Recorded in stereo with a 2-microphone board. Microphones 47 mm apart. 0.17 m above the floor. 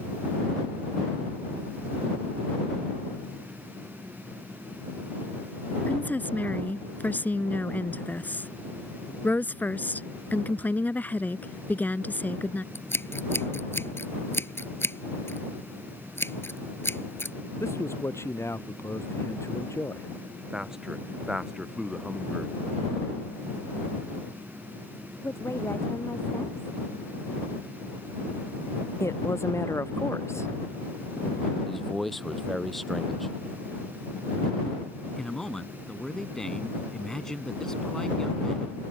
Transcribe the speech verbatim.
Princess Mary, foreseeing no end to this, rose first, and complaining of a headache, began to say good night. This was what she now proposed to him to enjoy. Faster and faster flew the hummingbird. Which way did I turn my steps? It was a matter of course. His voice was very strange. In a moment, the worthy dame imagined that this polite young man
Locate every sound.
5.9 s a woman speaking: 40° left (ahead or behind)
12.8 s scissors: 60° left (ahead or behind)
17.6 s a man speaking: 80° left
20.5 s a man speaking: 15° right (ahead or behind)
25.2 s a woman speaking: 85° left
29.0 s a woman speaking: 80° left
31.7 s a man speaking: 5° left (ahead or behind)
35.2 s a man speaking: 10° left (ahead or behind)